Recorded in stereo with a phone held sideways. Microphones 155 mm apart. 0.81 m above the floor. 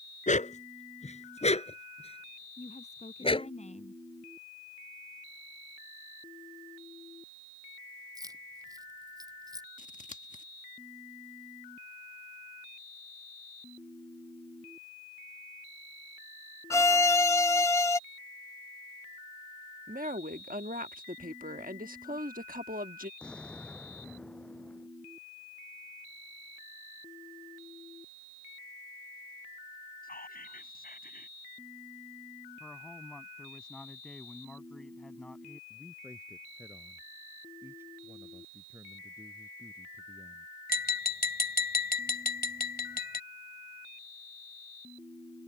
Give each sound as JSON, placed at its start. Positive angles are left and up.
{"t": 0.3, "sound": "a dog barking", "side_deg": 50}
{"t": 2.6, "sound": "a woman speaking", "side_deg": 45}
{"t": 8.2, "sound": "keys jangling", "side_deg": -25}
{"t": 9.8, "sound": "scissors", "side_deg": 55}
{"t": 16.7, "sound": "a violin", "side_deg": 20}
{"t": 19.9, "sound": "a woman speaking", "side_deg": -65}
{"t": 23.2, "sound": "an explosion", "side_deg": 5}
{"t": 30.0, "sound": "whispering", "side_deg": 70}
{"t": 32.6, "sound": "a man speaking", "side_deg": 5}
{"t": 35.7, "sound": "a man speaking", "side_deg": -15}
{"t": 40.7, "sound": "tapping", "side_deg": 85}